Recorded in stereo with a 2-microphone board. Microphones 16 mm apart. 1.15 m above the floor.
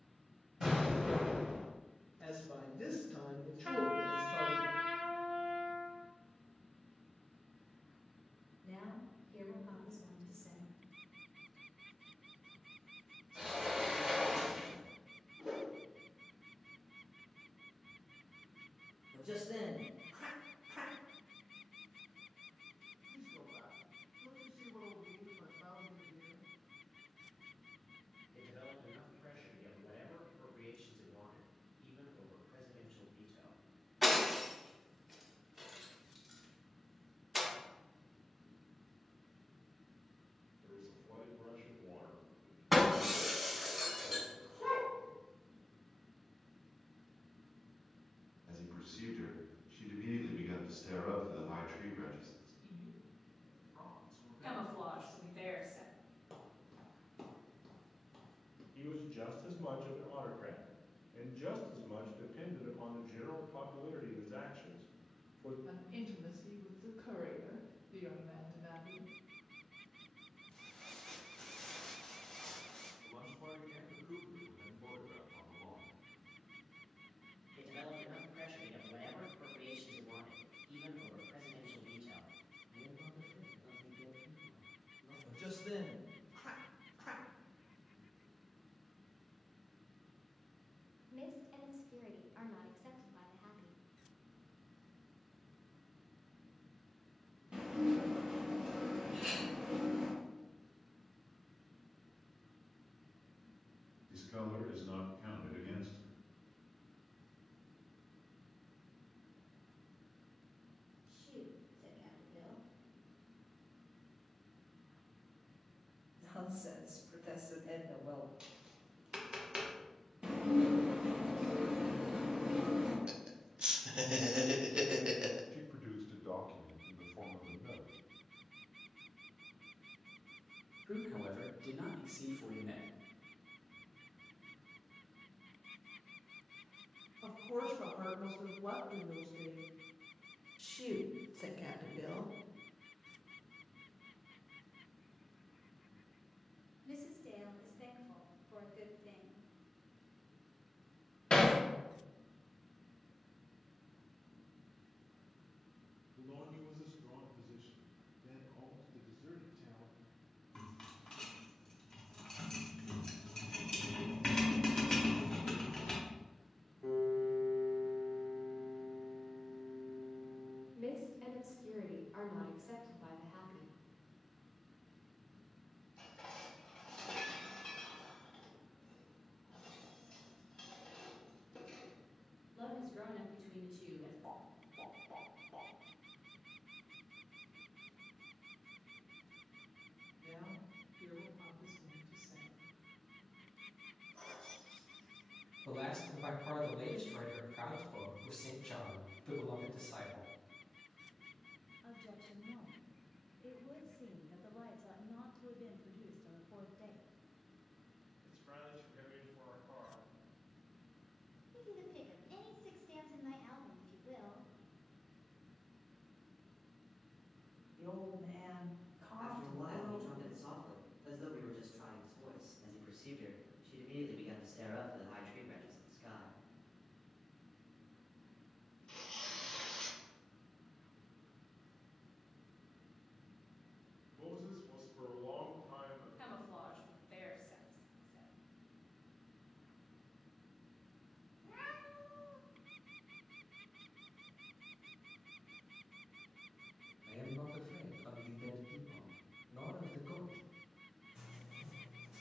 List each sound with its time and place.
0.6 s an explosion: 55° right (ahead or behind), 2.0 m
2.2 s a woman speaking: 35° left (ahead or behind), 0.9 m
3.6 s a trumpet: 45° right (ahead or behind), 0.5 m
8.6 s a woman speaking: 50° left (ahead or behind), 1.5 m
13.3 s a sliding door: 40° right (ahead or behind), 0.9 m
15.4 s a whoosh: 25° right (ahead or behind), 1.0 m
19.1 s a man speaking: 45° right (ahead or behind), 0.8 m
23.1 s a man speaking: 60° right (ahead or behind), 1.6 m
28.3 s a man speaking: 25° left (ahead or behind), 0.9 m
34.0 s breaking glass: 5° right (ahead or behind), 0.6 m
40.6 s a man speaking: 45° right (ahead or behind), 1.3 m
42.7 s breaking glass: 10° right (ahead or behind), 1.1 m
48.5 s a man speaking: 50° left (ahead or behind), 1.6 m
52.6 s a woman speaking: 50° left (ahead or behind), 1.7 m
54.4 s a woman speaking: 40° right (ahead or behind), 1.2 m
56.3 s footsteps: 20° right (ahead or behind), 1.2 m; by 58.6 s 15° left (ahead or behind), 1.3 m
58.7 s a man speaking: 60° left (ahead or behind), 1.0 m
65.7 s a woman speaking: 50° right (ahead or behind), 1.1 m
70.5 s tearing paper: 65° left (ahead or behind), 0.9 m
73.0 s a man speaking: 70° right (ahead or behind), 0.9 m
77.5 s a man speaking: 70° right (ahead or behind), 1.2 m
82.7 s a man speaking: 45° right (ahead or behind), 1.8 m
85.2 s a man speaking: 15° left (ahead or behind), 0.6 m
91.1 s a woman speaking: 25° right (ahead or behind), 0.6 m
97.5 s dishes clattering: 75° right (ahead or behind), 1.0 m
99.1 s a clink: 65° right (ahead or behind), 1.9 m
104.1 s a man speaking: 70° right (ahead or behind), 1.5 m
111.1 s a woman speaking: 80° right, 1.6 m
116.2 s a woman speaking: 70° right (ahead or behind), 1.5 m
118.4 s tapping: 55° right (ahead or behind), 0.6 m
120.2 s dishes clattering: 65° right (ahead or behind), 0.6 m
123.1 s laughter: 75° right (ahead or behind), 0.5 m
125.5 s a man speaking: 5° right (ahead or behind), 0.7 m
130.9 s a man speaking: 15° right (ahead or behind), 0.9 m
137.2 s a woman speaking: 15° left (ahead or behind), 0.6 m
140.6 s a woman speaking: 5° left (ahead or behind), 0.6 m
146.8 s a woman speaking: 35° left (ahead or behind), 0.7 m
151.3 s hammering: 75° left (ahead or behind), 0.7 m
156.1 s a man speaking: 35° right (ahead or behind), 0.5 m
160.6 s a rattle: 30° left (ahead or behind), 0.7 m
166.8 s a piano: 5° left (ahead or behind), 0.6 m
170.8 s a woman speaking: 20° right (ahead or behind), 0.7 m
176.0 s dishes clattering: 60° left (ahead or behind), 0.9 m
182.6 s a woman speaking: 25° right (ahead or behind), 1.1 m
184.2 s a pop: 70° right (ahead or behind), 1.7 m
190.2 s a woman speaking: 85° right, 1.0 m
194.2 s keys jangling: 80° left, 1.0 m
195.7 s a man speaking: 45° left (ahead or behind), 1.1 m
201.8 s a woman speaking: 40° left (ahead or behind), 0.6 m
208.2 s a man speaking: 55° right (ahead or behind), 1.1 m
211.5 s a woman speaking: 50° left (ahead or behind), 0.7 m
217.8 s a woman speaking: 70° right (ahead or behind), 1.4 m
219.2 s a man speaking: 75° right (ahead or behind), 1.8 m
222.6 s a man speaking: 60° right (ahead or behind), 1.8 m
228.9 s tearing paper: 55° left (ahead or behind), 1.2 m
234.1 s a man speaking: 75° right (ahead or behind), 1.5 m
236.2 s a woman speaking: 55° left (ahead or behind), 0.7 m
241.4 s a cat meowing: 40° left (ahead or behind), 0.7 m
247.1 s a man speaking: 65° left (ahead or behind), 1.3 m
251.2 s writing: 50° right (ahead or behind), 1.7 m